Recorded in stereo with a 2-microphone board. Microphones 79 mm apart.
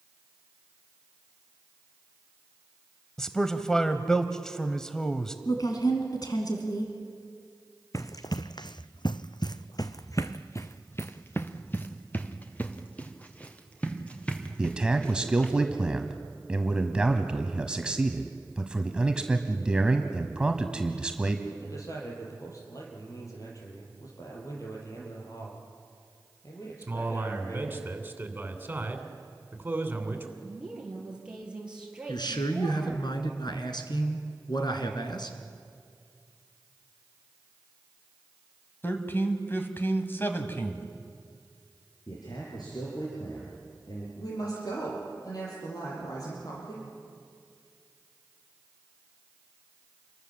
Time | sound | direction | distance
3.2 | a man speaking | 10° left (ahead or behind) | 1.0 m
5.5 | a woman speaking | 55° left (ahead or behind) | 2.5 m
7.9 | running footsteps | 45° left (ahead or behind) | 1.0 m
14.6 | a man speaking | 10° right (ahead or behind) | 1.4 m
21.5 | a man speaking | 45° left (ahead or behind) | 6.5 m
26.8 | a man speaking | 25° right (ahead or behind) | 3 m
30.4 | a woman speaking | 10° right (ahead or behind) | 5 m
32.1 | a man speaking | 70° left (ahead or behind) | 2.5 m
38.8 | a man speaking | 30° left (ahead or behind) | 2 m
42.1 | a man speaking | 60° left (ahead or behind) | 5.5 m
44.2 | a woman speaking | 55° left (ahead or behind) | 7 m